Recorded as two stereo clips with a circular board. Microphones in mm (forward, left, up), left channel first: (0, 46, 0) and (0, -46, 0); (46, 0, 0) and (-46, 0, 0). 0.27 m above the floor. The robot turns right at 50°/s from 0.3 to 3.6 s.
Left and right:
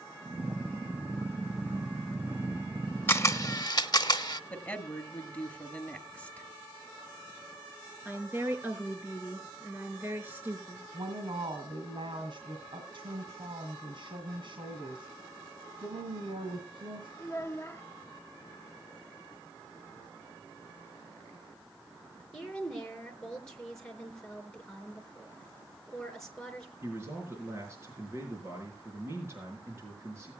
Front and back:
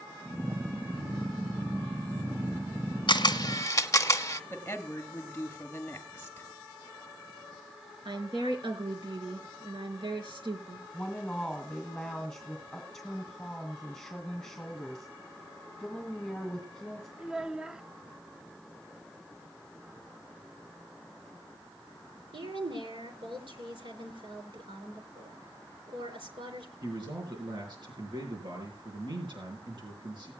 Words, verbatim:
But Edward would do for the next. I am very ugly, Beauty, and I am very stupid. One and all, they lounged with upturned palms and shrugging shoulders, filling the air with breath. Here and there, old trees had been felled the autumn before, or a squatter's... He resolved at last to convey the body for the meantime into a concealed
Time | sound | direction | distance
3.1 | a camera shutter | 25° left | 0.8 m
4.5 | a woman speaking | 40° left | 1.5 m
8.1 | a woman speaking | 160° right | 4 m
10.9 | a woman speaking | 85° right | 2 m
17.2 | a child speaking | 105° left | 1.1 m
22.3 | a woman speaking | 170° left | 4.5 m
26.8 | a man speaking | 150° right | 5 m